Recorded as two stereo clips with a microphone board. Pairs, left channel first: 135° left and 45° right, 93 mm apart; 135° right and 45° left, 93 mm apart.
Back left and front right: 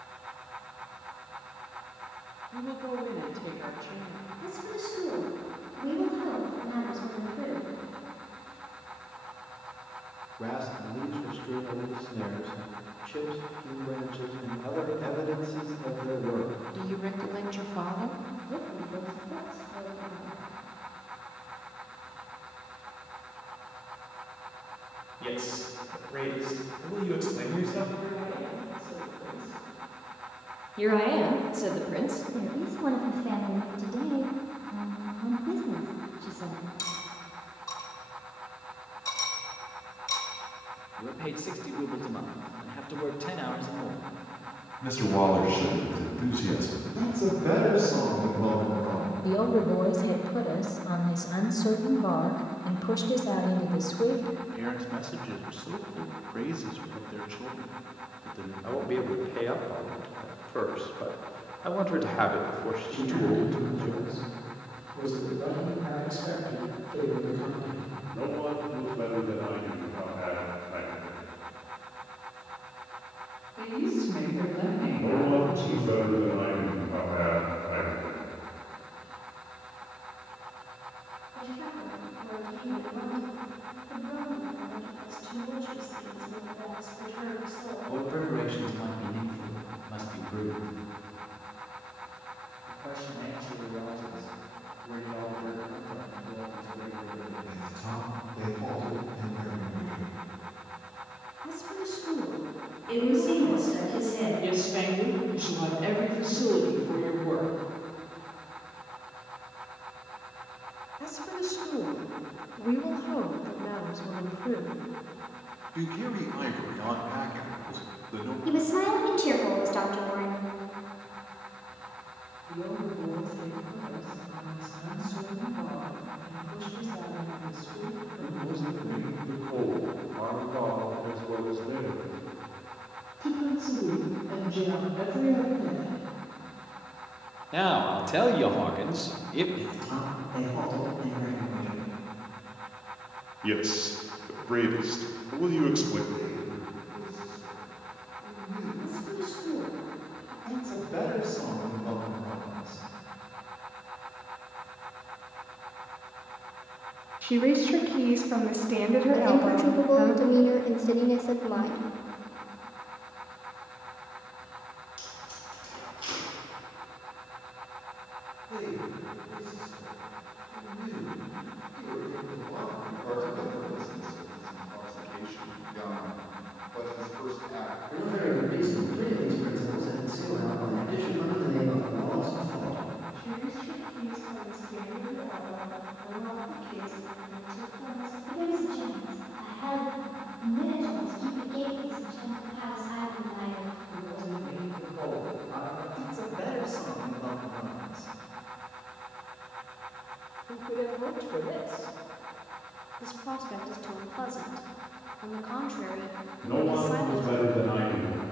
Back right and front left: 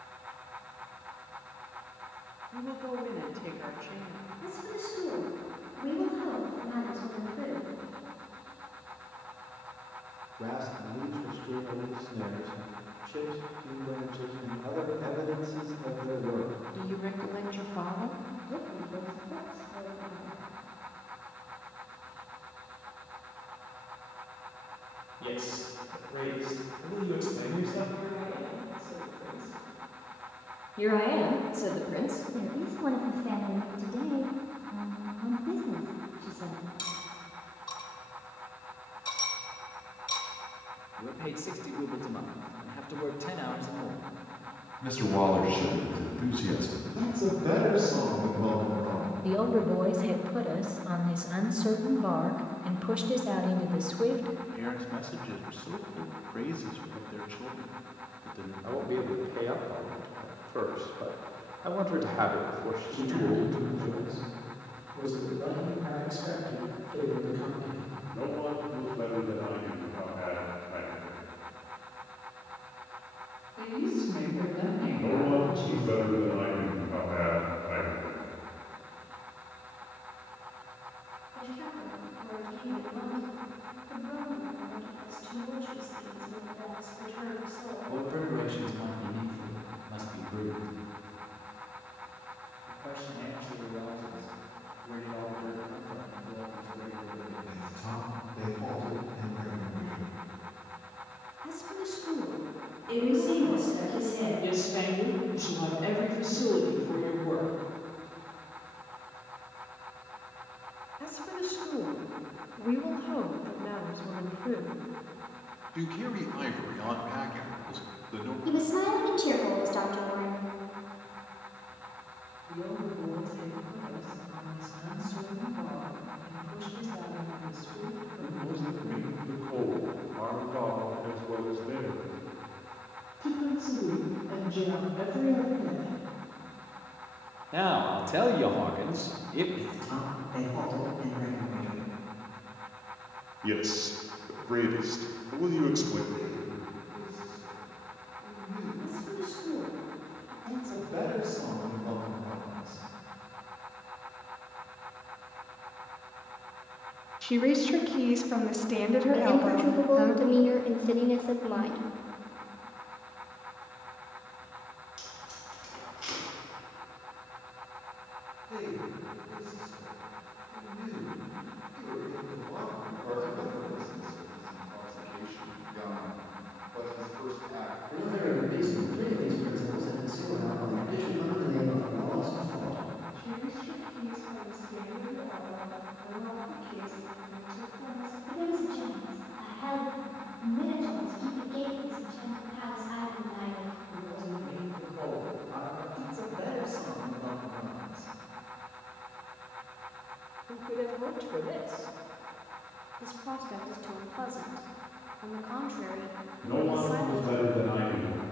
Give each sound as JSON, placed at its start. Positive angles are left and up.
{"t": 2.5, "sound": "a woman speaking", "azimuth_deg": -5, "distance_m": 0.8}
{"t": 4.4, "sound": "a woman speaking", "azimuth_deg": -75, "distance_m": 1.7}
{"t": 10.4, "sound": "a man speaking", "azimuth_deg": 60, "distance_m": 0.8}
{"t": 16.7, "sound": "a woman speaking", "azimuth_deg": -125, "distance_m": 0.6}
{"t": 18.5, "sound": "a woman speaking", "azimuth_deg": -70, "distance_m": 0.9}
{"t": 25.2, "sound": "a man speaking", "azimuth_deg": -135, "distance_m": 2.5}
{"t": 27.9, "sound": "a woman speaking", "azimuth_deg": -20, "distance_m": 2.0}
{"t": 30.8, "sound": "a woman speaking", "azimuth_deg": -130, "distance_m": 0.5}
{"t": 32.3, "sound": "a woman speaking", "azimuth_deg": -5, "distance_m": 0.6}
{"t": 36.8, "sound": "cutlery clinking", "azimuth_deg": -170, "distance_m": 0.6}
{"t": 41.0, "sound": "a man speaking", "azimuth_deg": -160, "distance_m": 0.6}
{"t": 44.8, "sound": "a man speaking", "azimuth_deg": 170, "distance_m": 1.0}
{"t": 47.0, "sound": "a man speaking", "azimuth_deg": 15, "distance_m": 1.8}
{"t": 49.2, "sound": "a woman speaking", "azimuth_deg": 120, "distance_m": 0.6}
{"t": 54.4, "sound": "a man speaking", "azimuth_deg": -100, "distance_m": 0.6}
{"t": 58.6, "sound": "a man speaking", "azimuth_deg": 55, "distance_m": 0.6}
{"t": 62.9, "sound": "a man speaking", "azimuth_deg": -5, "distance_m": 2.5}
{"t": 68.1, "sound": "a man speaking", "azimuth_deg": -85, "distance_m": 1.0}
{"t": 73.6, "sound": "a woman speaking", "azimuth_deg": -105, "distance_m": 3.0}
{"t": 75.0, "sound": "a man speaking", "azimuth_deg": -55, "distance_m": 3.0}
{"t": 81.3, "sound": "a woman speaking", "azimuth_deg": -60, "distance_m": 2.0}
{"t": 87.9, "sound": "a man speaking", "azimuth_deg": 60, "distance_m": 1.5}
{"t": 92.7, "sound": "a man speaking", "azimuth_deg": -70, "distance_m": 1.6}
{"t": 97.5, "sound": "a man speaking", "azimuth_deg": -70, "distance_m": 1.8}
{"t": 101.4, "sound": "a woman speaking", "azimuth_deg": 120, "distance_m": 1.1}
{"t": 102.9, "sound": "a woman speaking", "azimuth_deg": 40, "distance_m": 2.0}
{"t": 104.4, "sound": "a woman speaking", "azimuth_deg": -115, "distance_m": 1.0}
{"t": 111.0, "sound": "a woman speaking", "azimuth_deg": 170, "distance_m": 0.6}
{"t": 115.8, "sound": "a man speaking", "azimuth_deg": -25, "distance_m": 0.7}
{"t": 118.5, "sound": "a woman speaking", "azimuth_deg": -150, "distance_m": 1.2}
{"t": 122.5, "sound": "a woman speaking", "azimuth_deg": -15, "distance_m": 2.0}
{"t": 128.2, "sound": "a man speaking", "azimuth_deg": -25, "distance_m": 0.8}
{"t": 133.2, "sound": "a woman speaking", "azimuth_deg": -85, "distance_m": 1.3}
{"t": 137.5, "sound": "a man speaking", "azimuth_deg": 50, "distance_m": 0.6}
{"t": 139.6, "sound": "a man speaking", "azimuth_deg": -60, "distance_m": 2.5}
{"t": 143.4, "sound": "a man speaking", "azimuth_deg": 30, "distance_m": 0.7}
{"t": 146.1, "sound": "a man speaking", "azimuth_deg": -60, "distance_m": 1.6}
{"t": 148.8, "sound": "a woman speaking", "azimuth_deg": -60, "distance_m": 3.0}
{"t": 150.4, "sound": "a man speaking", "azimuth_deg": 60, "distance_m": 1.7}
{"t": 157.2, "sound": "a woman speaking", "azimuth_deg": -55, "distance_m": 0.5}
{"t": 159.1, "sound": "a woman speaking", "azimuth_deg": 165, "distance_m": 0.6}
{"t": 165.0, "sound": "tape being pulled", "azimuth_deg": -35, "distance_m": 2.5}
{"t": 168.5, "sound": "a man speaking", "azimuth_deg": -25, "distance_m": 2.5}
{"t": 172.9, "sound": "a man speaking", "azimuth_deg": 55, "distance_m": 1.4}
{"t": 177.9, "sound": "a man speaking", "azimuth_deg": 15, "distance_m": 2.5}
{"t": 183.1, "sound": "a woman speaking", "azimuth_deg": -135, "distance_m": 1.8}
{"t": 188.3, "sound": "a woman speaking", "azimuth_deg": -70, "distance_m": 1.9}
{"t": 193.9, "sound": "a man speaking", "azimuth_deg": 0, "distance_m": 2.5}
{"t": 195.9, "sound": "a man speaking", "azimuth_deg": 50, "distance_m": 1.6}
{"t": 200.5, "sound": "a woman speaking", "azimuth_deg": 110, "distance_m": 0.6}
{"t": 203.0, "sound": "a woman speaking", "azimuth_deg": 75, "distance_m": 0.6}
{"t": 206.4, "sound": "a man speaking", "azimuth_deg": -160, "distance_m": 1.0}